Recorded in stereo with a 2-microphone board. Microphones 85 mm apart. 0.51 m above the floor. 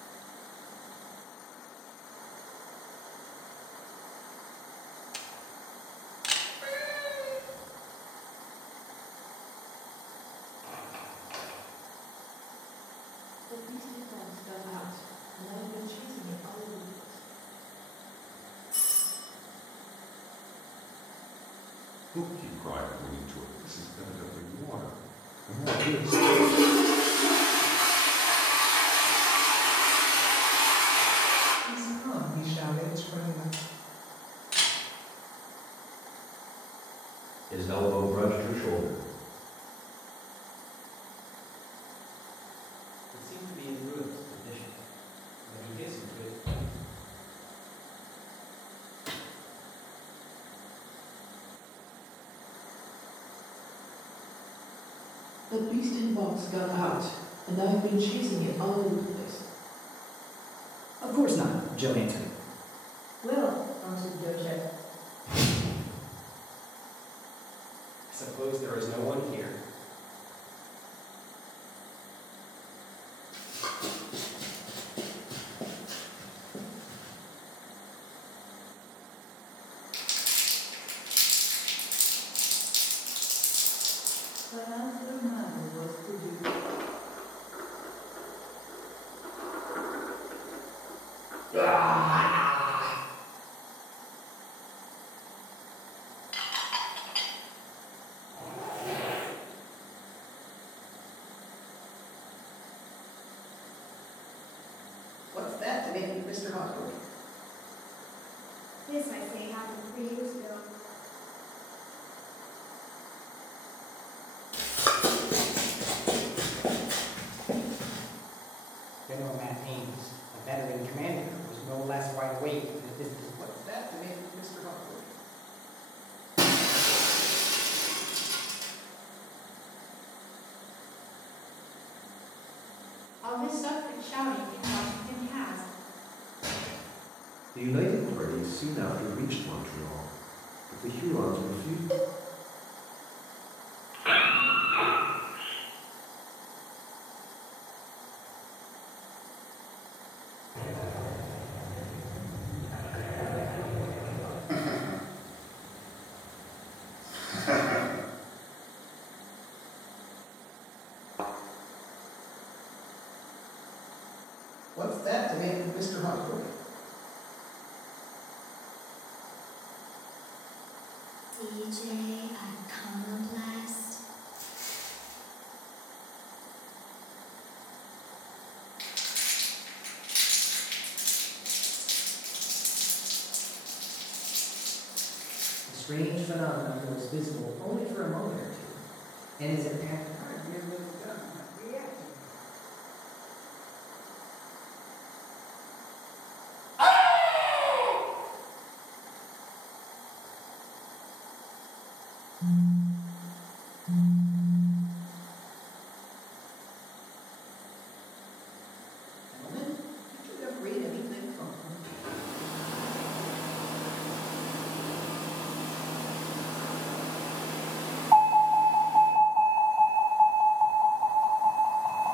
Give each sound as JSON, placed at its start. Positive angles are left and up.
{"t": 5.1, "sound": "a camera shutter", "side_deg": 5, "distance_m": 0.5}
{"t": 6.5, "sound": "a cat meowing", "side_deg": -5, "distance_m": 1.0}
{"t": 10.6, "sound": "a squeak", "side_deg": -10, "distance_m": 1.4}
{"t": 13.5, "sound": "a woman speaking", "side_deg": -40, "distance_m": 0.9}
{"t": 18.7, "sound": "a doorbell", "side_deg": -10, "distance_m": 1.8}
{"t": 22.1, "sound": "a man speaking", "side_deg": -10, "distance_m": 0.7}
{"t": 25.7, "sound": "a toilet flushing", "side_deg": 65, "distance_m": 2.0}
{"t": 31.6, "sound": "a woman speaking", "side_deg": -50, "distance_m": 1.3}
{"t": 33.5, "sound": "a camera shutter", "side_deg": 10, "distance_m": 1.5}
{"t": 37.5, "sound": "a man speaking", "side_deg": -25, "distance_m": 1.6}
{"t": 43.1, "sound": "a man speaking", "side_deg": 25, "distance_m": 1.1}
{"t": 46.5, "sound": "a shout", "side_deg": -55, "distance_m": 1.3}
{"t": 49.1, "sound": "a gunshot", "side_deg": 0, "distance_m": 0.5}
{"t": 55.5, "sound": "a woman speaking", "side_deg": -50, "distance_m": 1.0}
{"t": 61.0, "sound": "a man speaking", "side_deg": -20, "distance_m": 0.7}
{"t": 63.2, "sound": "a woman speaking", "side_deg": 35, "distance_m": 1.1}
{"t": 65.3, "sound": "a whoosh", "side_deg": 15, "distance_m": 2.0}
{"t": 68.1, "sound": "a man speaking", "side_deg": -15, "distance_m": 1.1}
{"t": 73.3, "sound": "running footsteps", "side_deg": 55, "distance_m": 1.4}
{"t": 79.9, "sound": "crumpling", "side_deg": -70, "distance_m": 1.2}
{"t": 84.5, "sound": "a woman speaking", "side_deg": 45, "distance_m": 1.2}
{"t": 86.4, "sound": "a dropped coin", "side_deg": 5, "distance_m": 0.8}
{"t": 91.5, "sound": "a scream", "side_deg": -25, "distance_m": 1.9}
{"t": 96.3, "sound": "dishes clattering", "side_deg": 20, "distance_m": 0.6}
{"t": 98.3, "sound": "a zipper", "side_deg": -15, "distance_m": 1.5}
{"t": 105.3, "sound": "a man speaking", "side_deg": -15, "distance_m": 1.6}
{"t": 108.9, "sound": "a woman speaking", "side_deg": -25, "distance_m": 1.2}
{"t": 114.5, "sound": "running footsteps", "side_deg": 20, "distance_m": 0.6}
{"t": 119.1, "sound": "a man speaking", "side_deg": -15, "distance_m": 0.9}
{"t": 123.4, "sound": "a man speaking", "side_deg": -25, "distance_m": 0.8}
{"t": 126.4, "sound": "breaking glass", "side_deg": -45, "distance_m": 0.6}
{"t": 133.2, "sound": "a woman speaking", "side_deg": 15, "distance_m": 1.6}
{"t": 134.6, "sound": "a rattle", "side_deg": -55, "distance_m": 1.1}
{"t": 137.6, "sound": "a man speaking", "side_deg": -25, "distance_m": 0.9}
{"t": 141.9, "sound": "a cowbell", "side_deg": -20, "distance_m": 0.6}
{"t": 143.9, "sound": "a scream", "side_deg": -10, "distance_m": 0.9}
{"t": 150.6, "sound": "breathing", "side_deg": 45, "distance_m": 0.7}
{"t": 154.5, "sound": "laughter", "side_deg": -40, "distance_m": 1.7}
{"t": 161.2, "sound": "a thud", "side_deg": -35, "distance_m": 0.6}
{"t": 164.8, "sound": "a man speaking", "side_deg": 45, "distance_m": 1.8}
{"t": 171.3, "sound": "a woman speaking", "side_deg": -5, "distance_m": 1.0}
{"t": 174.3, "sound": "an explosion", "side_deg": 35, "distance_m": 0.8}
{"t": 178.8, "sound": "crumpling", "side_deg": 15, "distance_m": 1.5}
{"t": 185.7, "sound": "a man speaking", "side_deg": 0, "distance_m": 0.9}
{"t": 190.1, "sound": "a man speaking", "side_deg": 15, "distance_m": 1.2}
{"t": 196.8, "sound": "a scream", "side_deg": 5, "distance_m": 1.1}
{"t": 202.4, "sound": "a phone buzzing", "side_deg": -30, "distance_m": 0.7}
{"t": 209.3, "sound": "a man speaking", "side_deg": 10, "distance_m": 1.2}
{"t": 211.8, "sound": "a hair dryer", "side_deg": 35, "distance_m": 1.6}
{"t": 218.1, "sound": "an alarm", "side_deg": -35, "distance_m": 1.6}